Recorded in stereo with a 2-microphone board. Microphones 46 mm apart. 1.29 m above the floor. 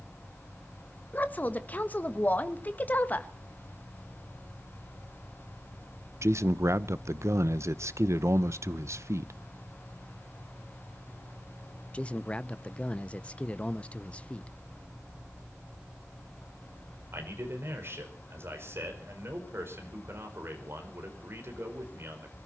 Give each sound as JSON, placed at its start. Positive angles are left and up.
{"t": 1.1, "sound": "a woman speaking", "side_deg": 35, "distance_m": 1.4}
{"t": 6.2, "sound": "a man speaking", "side_deg": -70, "distance_m": 0.7}
{"t": 11.9, "sound": "a man speaking", "side_deg": 25, "distance_m": 0.6}
{"t": 17.1, "sound": "a man speaking", "side_deg": -55, "distance_m": 4.5}